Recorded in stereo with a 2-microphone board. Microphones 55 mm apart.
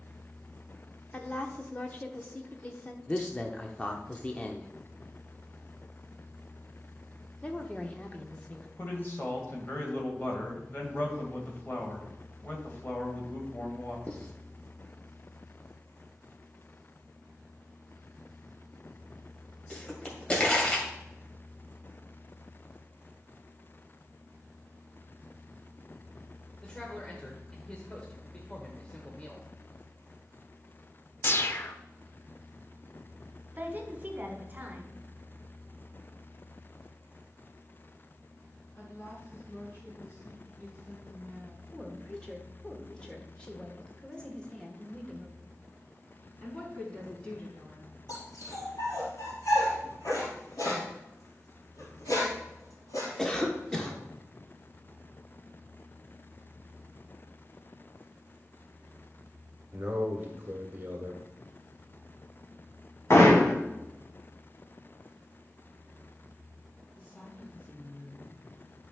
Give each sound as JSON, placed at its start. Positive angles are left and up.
{"t": 1.1, "sound": "a woman speaking", "side_deg": 30, "distance_m": 0.9}
{"t": 3.1, "sound": "a man speaking", "side_deg": 25, "distance_m": 0.7}
{"t": 7.4, "sound": "a woman speaking", "side_deg": 25, "distance_m": 1.1}
{"t": 8.8, "sound": "a man speaking", "side_deg": 40, "distance_m": 2.0}
{"t": 14.1, "sound": "writing", "side_deg": 25, "distance_m": 2.0}
{"t": 19.7, "sound": "a pop", "side_deg": 20, "distance_m": 2.0}
{"t": 26.6, "sound": "a man speaking", "side_deg": 20, "distance_m": 1.2}
{"t": 31.2, "sound": "a whoosh", "side_deg": 50, "distance_m": 0.6}
{"t": 33.6, "sound": "a woman speaking", "side_deg": -30, "distance_m": 1.6}
{"t": 38.8, "sound": "a woman speaking", "side_deg": 50, "distance_m": 4.5}
{"t": 41.7, "sound": "a woman speaking", "side_deg": 20, "distance_m": 1.6}
{"t": 46.4, "sound": "a woman speaking", "side_deg": 30, "distance_m": 4.0}
{"t": 48.1, "sound": "a dog barking", "side_deg": 80, "distance_m": 3.0}
{"t": 53.2, "sound": "a cough", "side_deg": 10, "distance_m": 1.2}
{"t": 59.7, "sound": "a man speaking", "side_deg": -35, "distance_m": 1.5}
{"t": 63.1, "sound": "hammering", "side_deg": 55, "distance_m": 2.0}
{"t": 67.0, "sound": "a woman speaking", "side_deg": 30, "distance_m": 3.5}